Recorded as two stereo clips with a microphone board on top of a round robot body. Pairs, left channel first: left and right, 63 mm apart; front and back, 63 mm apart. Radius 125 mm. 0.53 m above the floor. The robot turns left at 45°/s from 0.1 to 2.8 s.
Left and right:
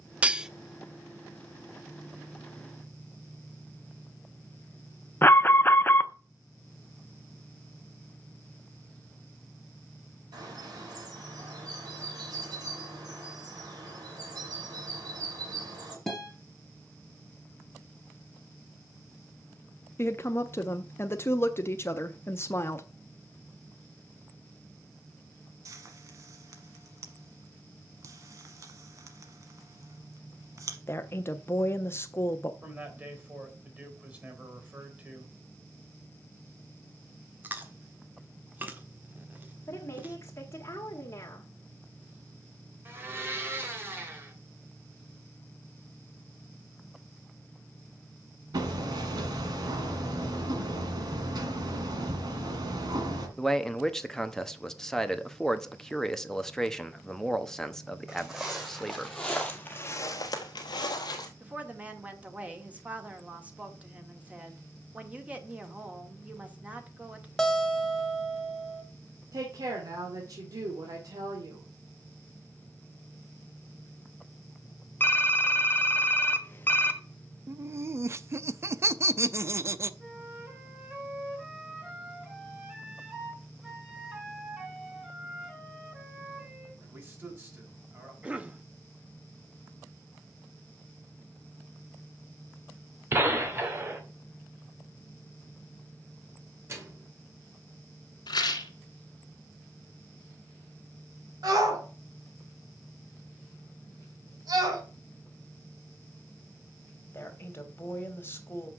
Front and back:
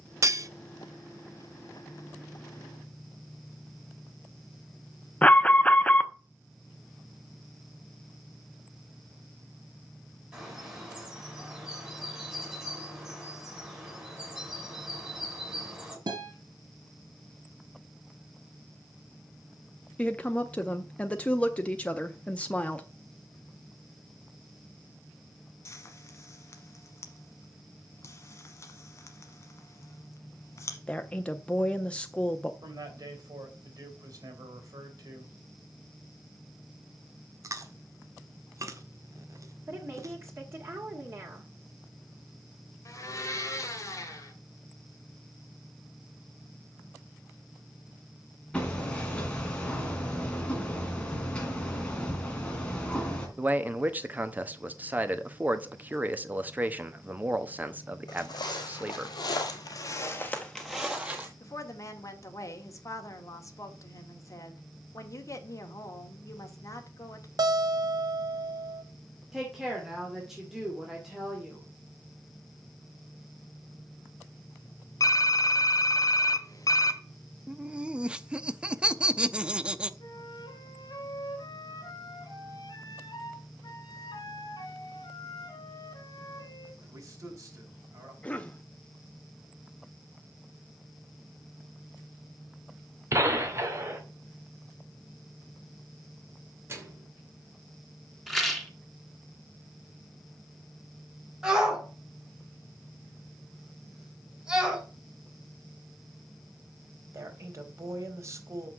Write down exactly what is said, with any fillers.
He had come up to them, and the two looked at each other and smiled. There ain't a boy in the school but... From that day forth, the Duke was never referred to. But it may be expected hourly now. The way in which the contest was decided affords a curious illustration of the moral sense of the Aberfoyle sleeper. Before the man went away, his father-in-law spoke to him and said, "When you get near home, you must not go at..." Take care now that you do what I tell you. We stood still. Our There ain't a boy in the school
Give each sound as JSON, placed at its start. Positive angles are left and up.
{"t": 0.2, "sound": "cutlery clinking", "azimuth_deg": -160, "distance_m": 0.6}
{"t": 5.2, "sound": "an alarm", "azimuth_deg": 55, "distance_m": 0.9}
{"t": 10.3, "sound": "a bird", "azimuth_deg": -100, "distance_m": 5.0}
{"t": 16.1, "sound": "a guitar", "azimuth_deg": 175, "distance_m": 2.5}
{"t": 20.0, "sound": "a woman speaking", "azimuth_deg": 60, "distance_m": 0.8}
{"t": 25.6, "sound": "frying", "azimuth_deg": -50, "distance_m": 1.2}
{"t": 30.9, "sound": "a woman speaking", "azimuth_deg": 65, "distance_m": 0.8}
{"t": 32.6, "sound": "a man speaking", "azimuth_deg": -155, "distance_m": 4.0}
{"t": 37.4, "sound": "chewing", "azimuth_deg": -150, "distance_m": 1.6}
{"t": 39.7, "sound": "a woman speaking", "azimuth_deg": 135, "distance_m": 1.8}
{"t": 42.9, "sound": "a blender", "azimuth_deg": -35, "distance_m": 2.5}
{"t": 48.5, "sound": "hammering", "azimuth_deg": -75, "distance_m": 2.0}
{"t": 53.4, "sound": "a man speaking", "azimuth_deg": 165, "distance_m": 1.2}
{"t": 58.1, "sound": "footsteps", "azimuth_deg": -10, "distance_m": 2.5}
{"t": 61.4, "sound": "a woman speaking", "azimuth_deg": -25, "distance_m": 2.0}
{"t": 67.4, "sound": "a guitar", "azimuth_deg": 175, "distance_m": 1.8}
{"t": 69.3, "sound": "a woman speaking", "azimuth_deg": -95, "distance_m": 2.5}
{"t": 75.0, "sound": "typing on a keyboard", "azimuth_deg": 30, "distance_m": 0.9}
{"t": 77.5, "sound": "laughter", "azimuth_deg": -110, "distance_m": 0.9}
{"t": 80.0, "sound": "a flute", "azimuth_deg": -15, "distance_m": 2.5}
{"t": 86.8, "sound": "a man speaking", "azimuth_deg": -145, "distance_m": 4.5}
{"t": 88.2, "sound": "a cough", "azimuth_deg": -40, "distance_m": 1.0}
{"t": 93.1, "sound": "a gunshot", "azimuth_deg": -140, "distance_m": 2.5}
{"t": 96.7, "sound": "a microwave", "azimuth_deg": -135, "distance_m": 2.5}
{"t": 98.3, "sound": "a rattle", "azimuth_deg": 90, "distance_m": 1.3}
{"t": 101.4, "sound": "a shout", "azimuth_deg": -100, "distance_m": 3.0}
{"t": 107.1, "sound": "a woman speaking", "azimuth_deg": 140, "distance_m": 2.0}